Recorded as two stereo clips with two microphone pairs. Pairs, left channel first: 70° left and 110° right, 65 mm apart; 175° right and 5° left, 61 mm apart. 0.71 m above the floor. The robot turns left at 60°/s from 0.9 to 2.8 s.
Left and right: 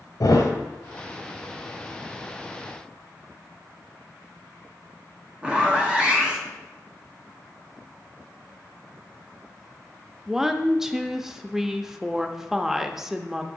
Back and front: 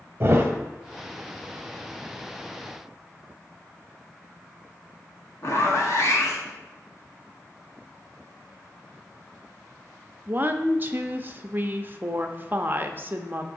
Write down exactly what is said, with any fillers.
One, two, three, four, five, said Mother.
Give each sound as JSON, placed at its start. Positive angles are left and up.
{"t": 0.2, "sound": "a thud", "azimuth_deg": 45, "distance_m": 1.2}
{"t": 5.4, "sound": "a zipper", "azimuth_deg": 180, "distance_m": 1.2}
{"t": 10.3, "sound": "a woman speaking", "azimuth_deg": -30, "distance_m": 0.6}